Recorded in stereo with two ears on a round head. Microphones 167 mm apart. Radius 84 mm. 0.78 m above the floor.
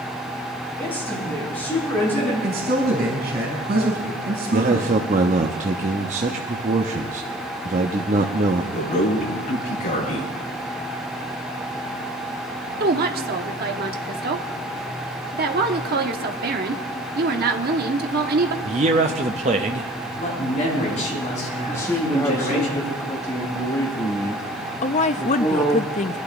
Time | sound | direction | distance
0.8 | a woman speaking | 10° left (ahead or behind) | 8 m
2.4 | a man speaking | 50° right (ahead or behind) | 5.5 m
4.5 | a man speaking | 40° right (ahead or behind) | 0.9 m
8.7 | a man speaking | 40° left (ahead or behind) | 8.5 m
12.8 | a woman speaking | 50° right (ahead or behind) | 1.3 m
18.6 | a man speaking | 35° right (ahead or behind) | 0.7 m
20.0 | a man speaking | 35° left (ahead or behind) | 8 m
21.7 | a man speaking | 15° left (ahead or behind) | 1.5 m
24.8 | a woman speaking | 35° left (ahead or behind) | 0.6 m